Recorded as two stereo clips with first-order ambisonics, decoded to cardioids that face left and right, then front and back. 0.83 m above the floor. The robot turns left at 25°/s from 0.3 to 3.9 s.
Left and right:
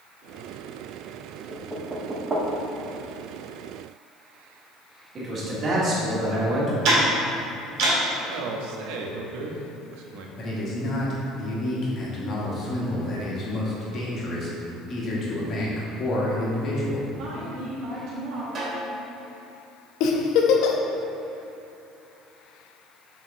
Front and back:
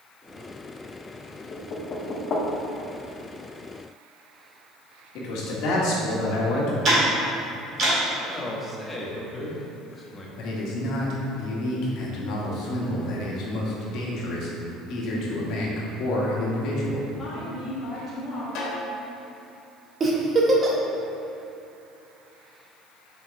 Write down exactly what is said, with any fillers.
It was to that school that I went. Oh, say, explain. But it is not the unique and novel swindle that is most dangerous, either to a bank or an individual. I mean by tomorrow.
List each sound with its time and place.
1.5 s knocking: 15° right, 0.7 m; by 2.5 s 40° right, 0.7 m
5.2 s a man speaking: 30° right, 1.7 m
6.8 s ticking: 125° right, 1.9 m
8.2 s a man speaking: 80° right, 0.8 m
10.4 s a man speaking: 35° left, 1.3 m
17.2 s a woman speaking: 75° right, 1.4 m
18.6 s a snare drum: 30° right, 1.4 m
20.0 s a giggle: 115° left, 0.7 m